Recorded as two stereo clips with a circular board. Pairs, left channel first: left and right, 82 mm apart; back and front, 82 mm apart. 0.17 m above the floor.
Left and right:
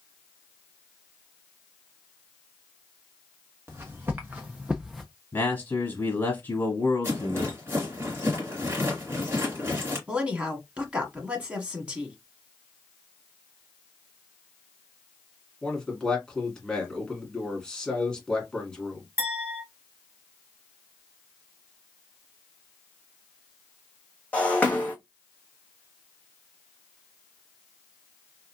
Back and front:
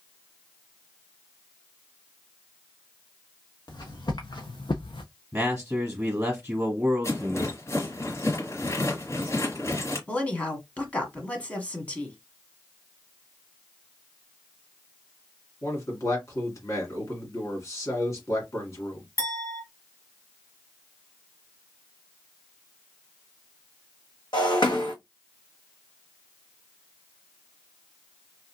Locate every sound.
3.7 s footsteps: 150° right, 1.5 m; by 5.0 s straight behind, 0.7 m
5.3 s a man speaking: 55° left, 1.1 m
7.0 s a rattle: 140° right, 2.5 m
10.1 s a woman speaking: 140° right, 1.1 m
15.6 s a man speaking: 165° left, 1.8 m
19.2 s a clink: 145° right, 1.8 m
24.3 s breaking glass: 160° left, 1.1 m